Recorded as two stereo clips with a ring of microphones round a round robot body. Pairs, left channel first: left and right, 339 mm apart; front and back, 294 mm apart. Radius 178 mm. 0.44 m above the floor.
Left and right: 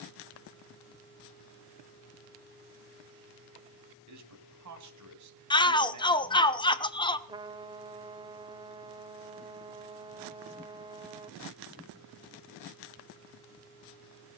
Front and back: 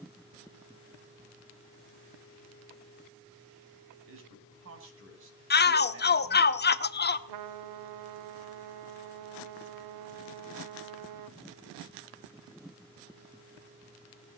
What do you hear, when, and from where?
4.1 s a man speaking: 130° right, 3.5 m
5.5 s a shout: 20° left, 1.3 m
7.3 s a trumpet: 165° right, 0.7 m